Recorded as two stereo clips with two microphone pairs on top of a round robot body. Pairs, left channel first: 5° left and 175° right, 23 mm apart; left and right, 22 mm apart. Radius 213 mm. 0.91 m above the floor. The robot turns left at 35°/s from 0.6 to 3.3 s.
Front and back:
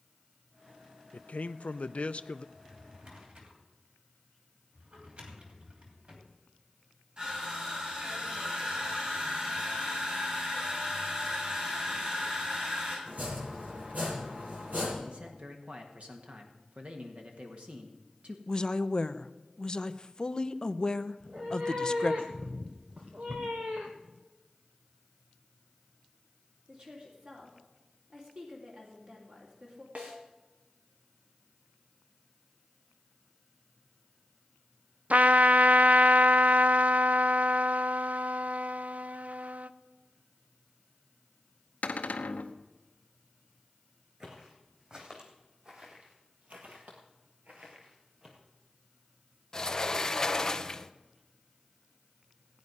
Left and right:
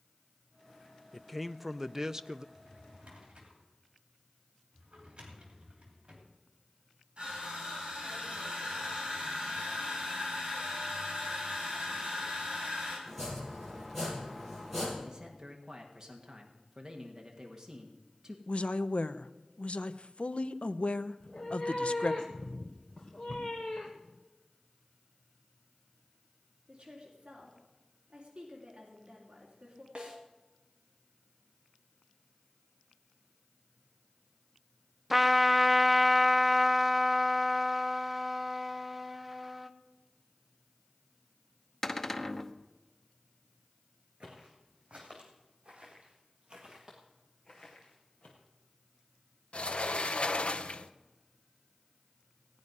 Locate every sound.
1.1 s a man speaking: straight ahead, 0.6 m; by 2.5 s 45° right, 0.6 m
2.5 s a drawer: 110° right, 3 m; by 6.3 s 140° right, 3 m
7.2 s crushing: 130° right, 8 m
13.1 s chopping: 175° left, 7.5 m
15.0 s a man speaking: 155° right, 1.7 m
18.5 s a woman speaking: 65° left, 0.8 m
21.2 s a cat meowing: 135° left, 1.0 m
26.7 s a woman speaking: 145° right, 3 m
29.9 s a snare drum: 145° right, 1.6 m
35.1 s a trumpet: 175° right, 0.7 m
41.8 s a cupboard door: 15° left, 0.9 m
44.2 s footsteps: 120° right, 5 m; by 48.4 s 105° left, 2 m
49.5 s a sliding door: 75° left, 0.9 m